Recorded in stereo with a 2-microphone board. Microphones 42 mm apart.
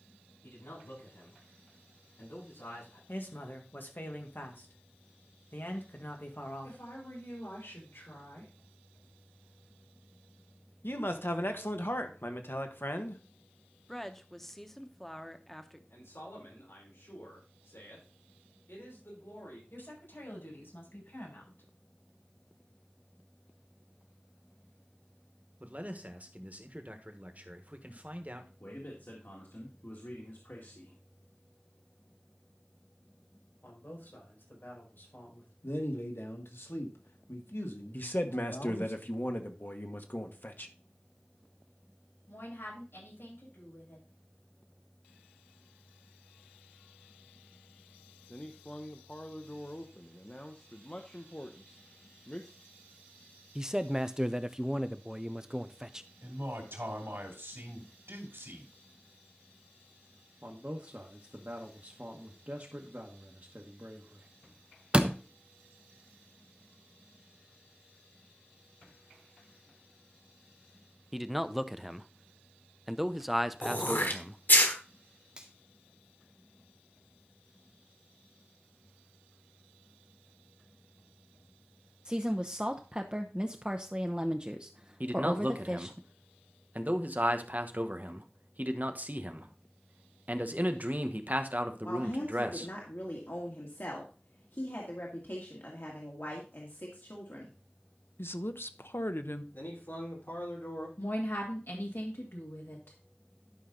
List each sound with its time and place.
0.4 s a man speaking: 90° left, 8 m
3.1 s a man speaking: 55° left (ahead or behind), 1.9 m
6.6 s a woman speaking: 85° left, 6 m
10.8 s a man speaking: 65° left (ahead or behind), 1.4 m
13.9 s a woman speaking: 5° left (ahead or behind), 1.0 m
15.9 s a man speaking: 85° left, 4.5 m
19.7 s a woman speaking: 65° left (ahead or behind), 5.5 m
25.6 s a man speaking: 40° right (ahead or behind), 1.4 m
28.6 s a man speaking: 55° left (ahead or behind), 1.8 m
33.6 s a man speaking: 60° left (ahead or behind), 5 m
35.6 s a man speaking: 80° left, 2 m
37.9 s a man speaking: 55° left (ahead or behind), 1.3 m
42.3 s a woman speaking: 80° left, 7.5 m
48.3 s a man speaking: 30° left (ahead or behind), 0.8 m
53.5 s a man speaking: 15° right (ahead or behind), 0.5 m
56.2 s a man speaking: 75° right (ahead or behind), 3 m
60.4 s a man speaking: 55° right (ahead or behind), 1.3 m
64.9 s a door slam: 30° right (ahead or behind), 0.7 m
71.1 s a man speaking: 5° right (ahead or behind), 0.6 m
73.6 s throat clearing: 55° left (ahead or behind), 1.3 m
75.4 s a finger snap: 25° right (ahead or behind), 2 m
82.0 s a woman speaking: 25° right (ahead or behind), 0.6 m
85.0 s a man speaking: 45° right (ahead or behind), 1.1 m
91.8 s a woman speaking: 60° left (ahead or behind), 1.7 m
98.2 s a woman speaking: 65° left (ahead or behind), 0.8 m
99.5 s a man speaking: 60° left (ahead or behind), 5 m
101.0 s a woman speaking: 80° left, 1.9 m